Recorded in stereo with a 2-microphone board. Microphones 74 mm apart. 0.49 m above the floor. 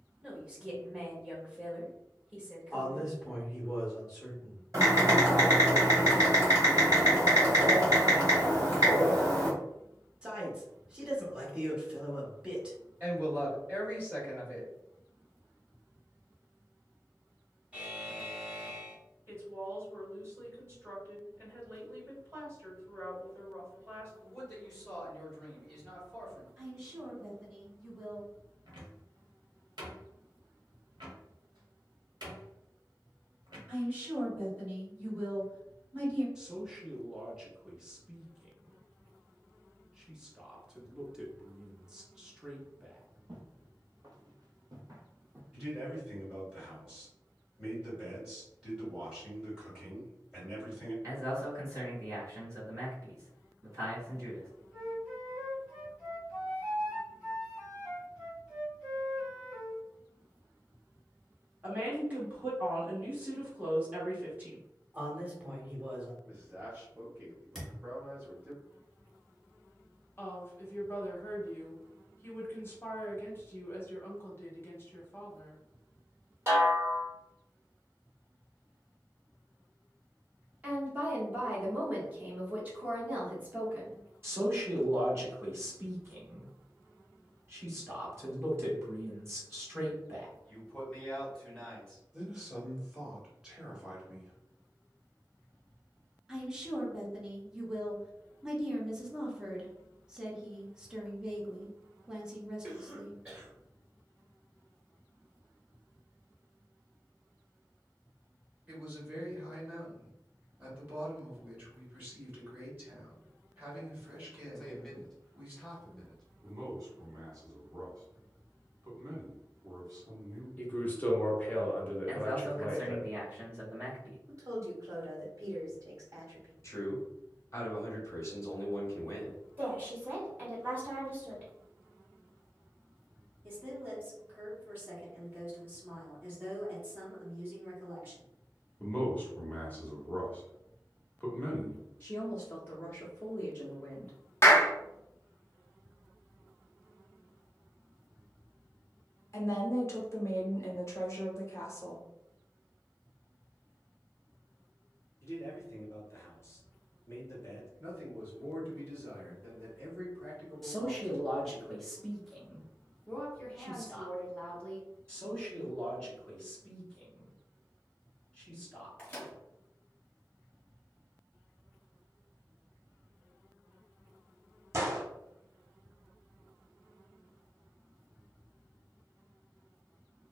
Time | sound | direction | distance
0.2 | a woman speaking | 10° right (ahead or behind) | 1.4 m
2.7 | a man speaking | 5° left (ahead or behind) | 1.1 m
4.7 | typing on a keyboard | 45° right (ahead or behind) | 1.7 m
10.2 | a man speaking | 10° right (ahead or behind) | 0.9 m
13.0 | a woman speaking | 25° right (ahead or behind) | 1.8 m
17.7 | a buzzer | 15° right (ahead or behind) | 1.3 m
19.3 | a woman speaking | 35° right (ahead or behind) | 2.0 m
24.2 | a man speaking | 5° left (ahead or behind) | 1.3 m
26.6 | a woman speaking | 30° right (ahead or behind) | 1.1 m
28.7 | a cupboard door | 80° right | 0.8 m
33.7 | a woman speaking | 25° right (ahead or behind) | 1.8 m
36.4 | a man speaking | 10° right (ahead or behind) | 0.7 m
43.3 | footsteps | 60° right (ahead or behind) | 1.3 m
45.5 | a man speaking | 10° right (ahead or behind) | 2.0 m
51.0 | a man speaking | 45° right (ahead or behind) | 2.0 m
54.7 | a flute | 10° right (ahead or behind) | 1.6 m
61.6 | a woman speaking | 25° right (ahead or behind) | 1.3 m
64.9 | a man speaking | 25° right (ahead or behind) | 1.0 m
66.2 | a man speaking | 25° right (ahead or behind) | 0.9 m
67.5 | a thud | 5° left (ahead or behind) | 1.5 m
70.2 | a woman speaking | 30° left (ahead or behind) | 0.8 m
76.5 | a snare drum | 30° right (ahead or behind) | 1.8 m
80.6 | a woman speaking | 20° right (ahead or behind) | 0.9 m
84.2 | a man speaking | 40° right (ahead or behind) | 1.2 m
90.4 | a man speaking | 10° left (ahead or behind) | 1.4 m
92.1 | a man speaking | 10° right (ahead or behind) | 1.3 m
96.3 | a woman speaking | 10° right (ahead or behind) | 0.8 m
102.6 | a cough | 15° right (ahead or behind) | 1.3 m
108.7 | a man speaking | 25° right (ahead or behind) | 1.4 m
114.5 | a man speaking | 5° left (ahead or behind) | 0.8 m
116.4 | a man speaking | 55° right (ahead or behind) | 1.2 m
120.6 | a man speaking | 20° left (ahead or behind) | 0.7 m
122.1 | a man speaking | 25° right (ahead or behind) | 0.8 m
124.3 | a woman speaking | 50° right (ahead or behind) | 1.0 m
126.6 | a man speaking | 40° left (ahead or behind) | 1.1 m
129.6 | a woman speaking | 25° right (ahead or behind) | 1.7 m
133.4 | a woman speaking | 25° right (ahead or behind) | 1.2 m
138.8 | a man speaking | 20° left (ahead or behind) | 0.8 m
142.0 | a woman speaking | 25° left (ahead or behind) | 0.7 m
144.4 | a clap | 35° left (ahead or behind) | 0.6 m
149.3 | a woman speaking | 40° left (ahead or behind) | 0.9 m
155.2 | a man speaking | 40° left (ahead or behind) | 0.9 m
157.8 | a man speaking | 30° right (ahead or behind) | 1.7 m
160.6 | a man speaking | 5° left (ahead or behind) | 0.7 m
163.1 | a woman speaking | 20° left (ahead or behind) | 0.8 m
165.1 | a man speaking | 15° left (ahead or behind) | 1.4 m
169.0 | a microwave | 20° left (ahead or behind) | 1.2 m
174.7 | a gunshot | 45° right (ahead or behind) | 0.7 m